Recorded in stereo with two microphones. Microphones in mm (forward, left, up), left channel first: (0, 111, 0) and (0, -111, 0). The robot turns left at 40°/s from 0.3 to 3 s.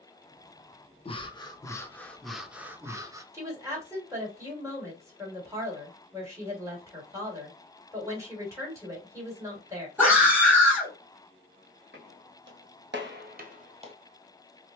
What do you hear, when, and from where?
1.1 s breathing: 50° left, 0.5 m; by 3.2 s 25° right, 0.5 m
3.3 s a woman speaking: 15° right (ahead or behind), 1.5 m
10.0 s a scream: 5° right (ahead or behind), 2.0 m
11.9 s footsteps: 55° right (ahead or behind), 1.1 m; by 13.9 s 25° right (ahead or behind), 0.6 m